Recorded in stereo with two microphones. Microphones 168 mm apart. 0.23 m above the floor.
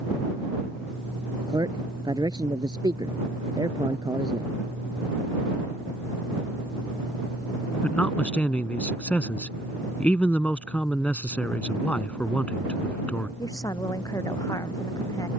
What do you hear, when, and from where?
1.4 s a man speaking: 25° right (ahead or behind)
7.8 s a man speaking: 10° left (ahead or behind)
13.4 s a woman speaking: 20° left (ahead or behind)